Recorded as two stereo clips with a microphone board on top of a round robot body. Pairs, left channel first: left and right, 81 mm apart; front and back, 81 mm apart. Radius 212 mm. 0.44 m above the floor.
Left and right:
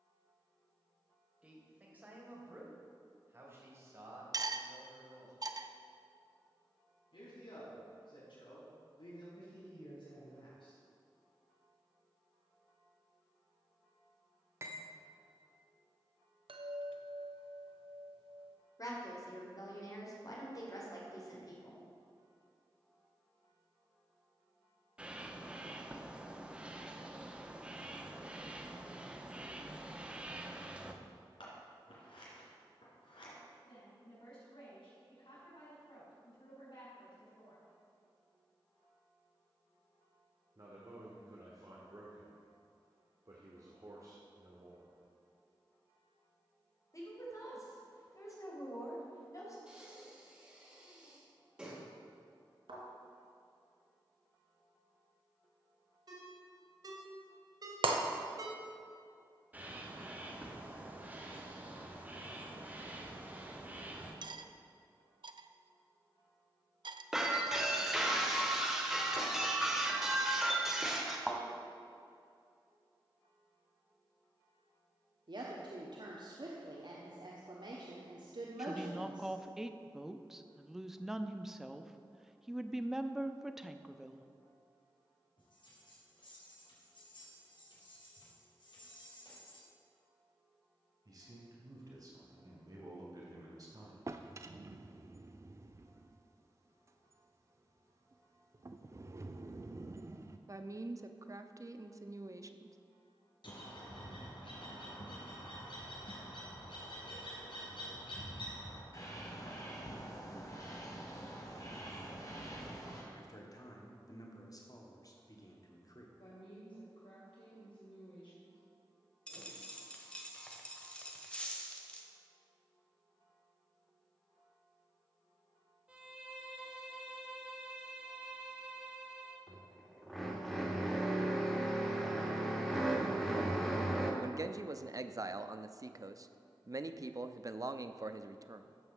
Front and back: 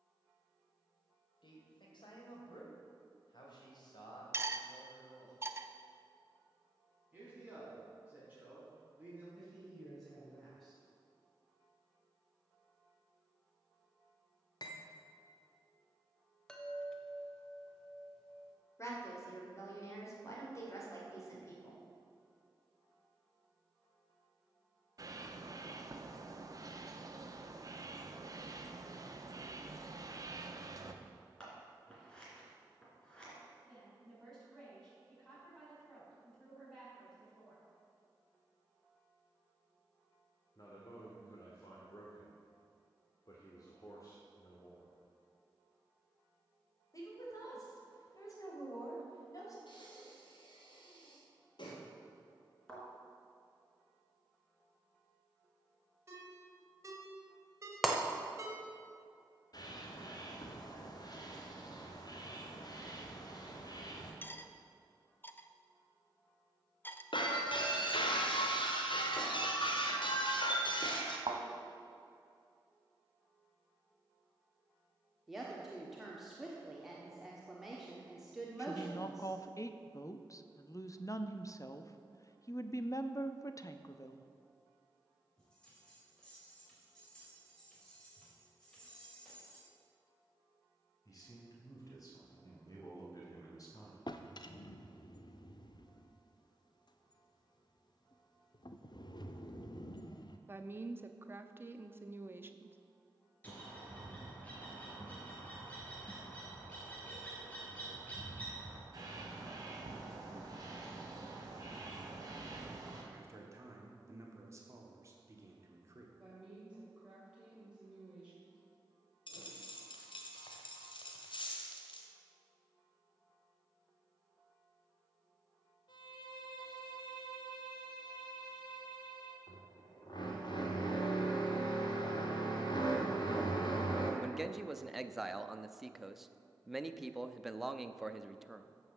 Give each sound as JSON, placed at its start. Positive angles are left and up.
{"t": 1.4, "sound": "a man speaking", "azimuth_deg": -15, "distance_m": 3.0}
{"t": 4.3, "sound": "cutlery clinking", "azimuth_deg": -125, "distance_m": 0.9}
{"t": 7.1, "sound": "a man speaking", "azimuth_deg": 110, "distance_m": 5.0}
{"t": 9.3, "sound": "a man speaking", "azimuth_deg": 85, "distance_m": 5.0}
{"t": 14.6, "sound": "cutlery clinking", "azimuth_deg": -35, "distance_m": 1.5}
{"t": 16.5, "sound": "a chime", "azimuth_deg": -80, "distance_m": 0.9}
{"t": 18.8, "sound": "a woman speaking", "azimuth_deg": 50, "distance_m": 3.0}
{"t": 25.0, "sound": "a bird", "azimuth_deg": -160, "distance_m": 1.4}
{"t": 31.4, "sound": "scissors", "azimuth_deg": 80, "distance_m": 3.0}
{"t": 33.6, "sound": "a woman speaking", "azimuth_deg": 80, "distance_m": 5.0}
{"t": 40.5, "sound": "a man speaking", "azimuth_deg": -45, "distance_m": 1.9}
{"t": 46.9, "sound": "a woman speaking", "azimuth_deg": 45, "distance_m": 3.5}
{"t": 49.7, "sound": "breathing", "azimuth_deg": -10, "distance_m": 3.5}
{"t": 52.7, "sound": "a thud", "azimuth_deg": -80, "distance_m": 3.5}
{"t": 56.1, "sound": "a ringtone", "azimuth_deg": -125, "distance_m": 2.0}
{"t": 57.8, "sound": "breaking glass", "azimuth_deg": -90, "distance_m": 1.3}
{"t": 59.5, "sound": "a bird", "azimuth_deg": -20, "distance_m": 2.0}
{"t": 64.2, "sound": "cutlery clinking", "azimuth_deg": -65, "distance_m": 0.7}
{"t": 67.1, "sound": "breaking glass", "azimuth_deg": -5, "distance_m": 1.6}
{"t": 71.3, "sound": "a thud", "azimuth_deg": -175, "distance_m": 1.8}
{"t": 75.3, "sound": "a woman speaking", "azimuth_deg": -95, "distance_m": 1.6}
{"t": 78.6, "sound": "a woman speaking", "azimuth_deg": -5, "distance_m": 0.9}
{"t": 85.4, "sound": "a bell", "azimuth_deg": 80, "distance_m": 3.5}
{"t": 91.0, "sound": "a man speaking", "azimuth_deg": -45, "distance_m": 3.5}
{"t": 94.1, "sound": "a drawer", "azimuth_deg": -35, "distance_m": 0.5}
{"t": 100.5, "sound": "a woman speaking", "azimuth_deg": -125, "distance_m": 1.0}
{"t": 103.4, "sound": "a bird", "azimuth_deg": 70, "distance_m": 3.0}
{"t": 108.9, "sound": "a bird", "azimuth_deg": 135, "distance_m": 3.0}
{"t": 113.1, "sound": "a man speaking", "azimuth_deg": 130, "distance_m": 1.5}
{"t": 116.2, "sound": "a woman speaking", "azimuth_deg": 100, "distance_m": 2.5}
{"t": 119.3, "sound": "a dropped coin", "azimuth_deg": 15, "distance_m": 1.3}
{"t": 125.9, "sound": "a violin", "azimuth_deg": -10, "distance_m": 1.7}
{"t": 129.5, "sound": "a drill", "azimuth_deg": 5, "distance_m": 2.0}
{"t": 134.2, "sound": "a man speaking", "azimuth_deg": -95, "distance_m": 0.8}